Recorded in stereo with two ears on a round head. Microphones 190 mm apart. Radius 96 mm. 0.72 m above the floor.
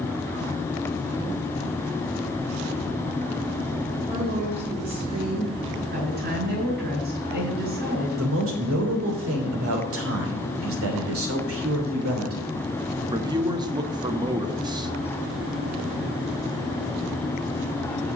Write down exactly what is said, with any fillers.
The most notable thing about time is that it is so purely relative. Reviewers look for motives.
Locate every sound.
4.1 s a woman speaking: 35° right (ahead or behind), 4.5 m; by 5.8 s 25° right (ahead or behind), 4 m
5.9 s a woman speaking: 55° right (ahead or behind), 5.5 m
8.2 s a man speaking: 70° right (ahead or behind), 3 m
13.1 s a man speaking: 20° right (ahead or behind), 1.0 m